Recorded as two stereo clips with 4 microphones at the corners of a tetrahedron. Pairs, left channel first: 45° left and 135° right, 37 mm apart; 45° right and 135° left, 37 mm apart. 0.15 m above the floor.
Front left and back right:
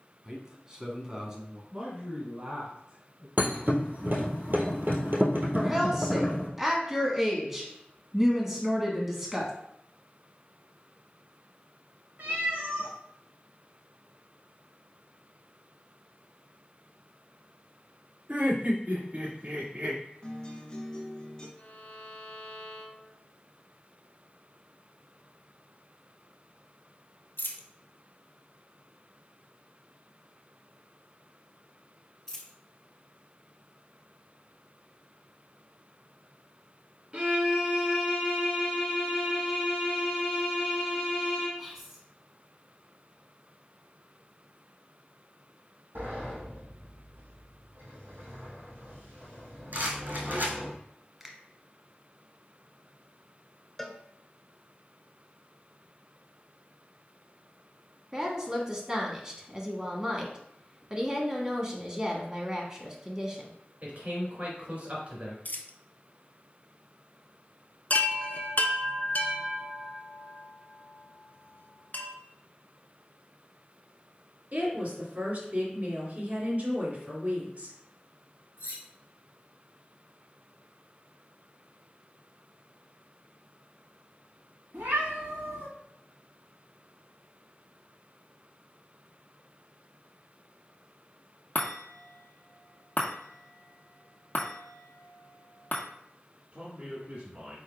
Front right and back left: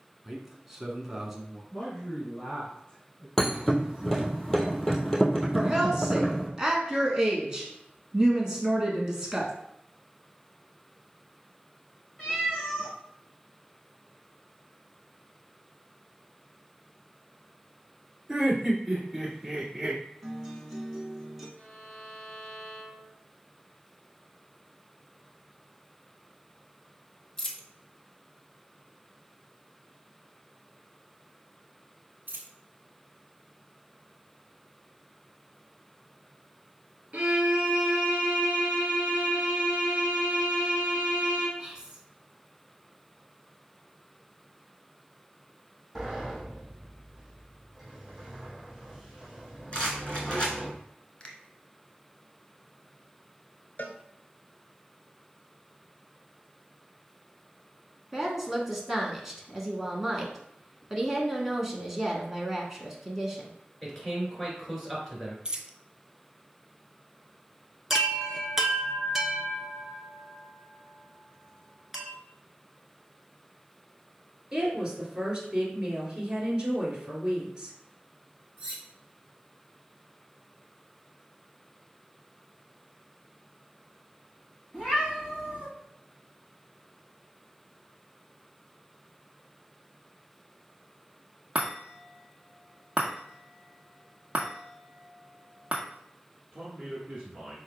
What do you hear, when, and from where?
0.2 s a man speaking: 150° right, 1.1 m
1.7 s a man speaking: 95° right, 1.5 m
3.4 s a thud: 120° right, 1.3 m
5.5 s a woman speaking: 170° left, 1.1 m
12.2 s a cat meowing: 115° right, 2.5 m
18.3 s laughter: 140° right, 2.5 m
20.2 s a guitar: 55° left, 1.3 m
21.6 s a violin: 35° left, 1.4 m
27.4 s a dropped coin: 35° left, 1.0 m
32.3 s a dropped coin: 120° left, 1.2 m
37.1 s a violin: straight behind, 1.8 m
41.6 s whispering: 160° left, 1.4 m
46.0 s a sliding door: 135° right, 2.5 m
49.7 s a rattle: 105° right, 1.7 m
51.2 s a finger snap: 60° right, 1.0 m
53.8 s a cowbell: 35° right, 0.6 m
58.1 s a woman speaking: 155° right, 1.1 m
63.8 s a man speaking: 130° right, 2 m
65.5 s a dropped coin: 75° left, 0.6 m
67.9 s a chime: 60° left, 0.8 m
74.5 s a woman speaking: 155° right, 2.0 m
78.6 s cutlery clinking: 140° right, 2.5 m
84.7 s a cat meowing: 115° right, 2.5 m
91.5 s a chime: 80° left, 1.1 m
96.5 s a man speaking: 140° right, 1.4 m